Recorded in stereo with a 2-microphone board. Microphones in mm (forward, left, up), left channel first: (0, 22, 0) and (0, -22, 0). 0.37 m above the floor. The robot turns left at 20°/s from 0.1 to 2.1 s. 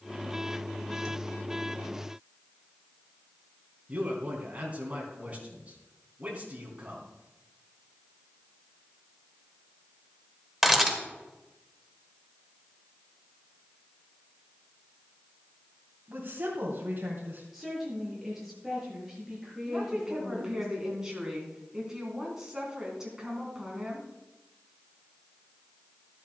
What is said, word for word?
You are going to answer my questions. Whence do you come? With Sybil's return to the... Certainly, it is better if he be created. Nothing can repair the injury if you once suffer it to come upon him.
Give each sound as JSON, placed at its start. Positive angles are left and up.
{"t": 3.9, "sound": "a man speaking", "side_deg": -30, "distance_m": 3.5}
{"t": 10.6, "sound": "a camera shutter", "side_deg": -5, "distance_m": 1.6}
{"t": 16.1, "sound": "a woman speaking", "side_deg": -50, "distance_m": 2.5}
{"t": 17.5, "sound": "a woman speaking", "side_deg": -5, "distance_m": 7.0}
{"t": 19.7, "sound": "a woman speaking", "side_deg": -10, "distance_m": 3.5}